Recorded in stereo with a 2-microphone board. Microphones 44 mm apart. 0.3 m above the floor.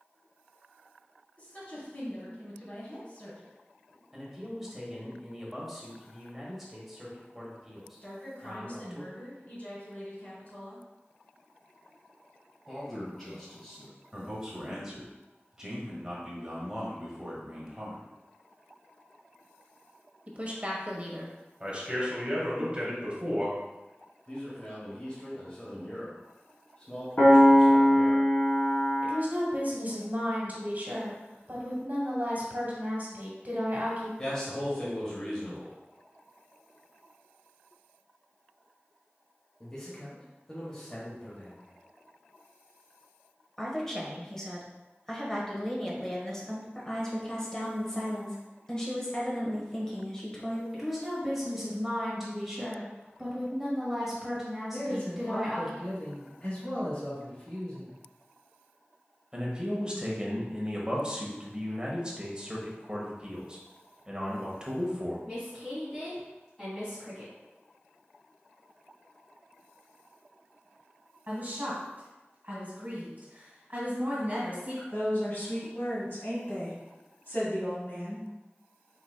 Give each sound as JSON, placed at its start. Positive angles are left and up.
{"t": 1.4, "sound": "a woman speaking", "side_deg": 35, "distance_m": 1.9}
{"t": 4.1, "sound": "a man speaking", "side_deg": -5, "distance_m": 1.1}
{"t": 8.0, "sound": "a woman speaking", "side_deg": 45, "distance_m": 2.0}
{"t": 12.7, "sound": "a man speaking", "side_deg": 10, "distance_m": 1.4}
{"t": 14.1, "sound": "a man speaking", "side_deg": -15, "distance_m": 1.4}
{"t": 20.3, "sound": "a woman speaking", "side_deg": -35, "distance_m": 1.0}
{"t": 21.6, "sound": "a man speaking", "side_deg": -25, "distance_m": 1.5}
{"t": 24.3, "sound": "a man speaking", "side_deg": 25, "distance_m": 1.2}
{"t": 27.2, "sound": "a piano", "side_deg": 35, "distance_m": 1.7}
{"t": 29.0, "sound": "a woman speaking", "side_deg": -45, "distance_m": 1.5}
{"t": 34.2, "sound": "a man speaking", "side_deg": 20, "distance_m": 1.3}
{"t": 39.6, "sound": "a man speaking", "side_deg": 20, "distance_m": 1.1}
{"t": 43.6, "sound": "a woman speaking", "side_deg": 10, "distance_m": 1.1}
{"t": 46.8, "sound": "a woman speaking", "side_deg": 15, "distance_m": 1.1}
{"t": 50.7, "sound": "a woman speaking", "side_deg": -5, "distance_m": 1.7}
{"t": 54.7, "sound": "a man speaking", "side_deg": 40, "distance_m": 1.8}
{"t": 59.3, "sound": "a man speaking", "side_deg": -20, "distance_m": 1.0}
{"t": 65.2, "sound": "a woman speaking", "side_deg": 10, "distance_m": 2.0}
{"t": 71.3, "sound": "a woman speaking", "side_deg": -35, "distance_m": 1.7}
{"t": 74.9, "sound": "a woman speaking", "side_deg": 50, "distance_m": 1.9}